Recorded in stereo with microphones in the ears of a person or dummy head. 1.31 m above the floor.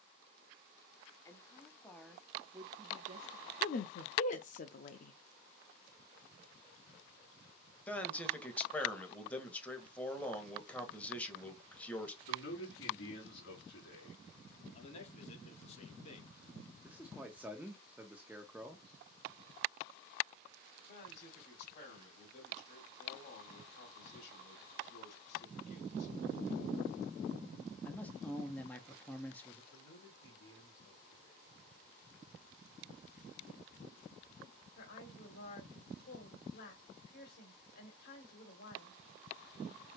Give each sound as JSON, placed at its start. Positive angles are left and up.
{"t": 1.2, "sound": "a woman speaking", "side_deg": 15, "distance_m": 1.8}
{"t": 3.6, "sound": "a woman speaking", "side_deg": 40, "distance_m": 0.5}
{"t": 7.9, "sound": "a man speaking", "side_deg": 5, "distance_m": 1.7}
{"t": 12.3, "sound": "a man speaking", "side_deg": 65, "distance_m": 2.5}
{"t": 14.7, "sound": "a man speaking", "side_deg": 40, "distance_m": 2.5}
{"t": 16.8, "sound": "a man speaking", "side_deg": -5, "distance_m": 0.8}
{"t": 20.9, "sound": "a man speaking", "side_deg": 45, "distance_m": 3.5}
{"t": 27.8, "sound": "a man speaking", "side_deg": 5, "distance_m": 0.7}
{"t": 29.7, "sound": "a man speaking", "side_deg": 45, "distance_m": 2.0}
{"t": 34.8, "sound": "a woman speaking", "side_deg": 65, "distance_m": 3.0}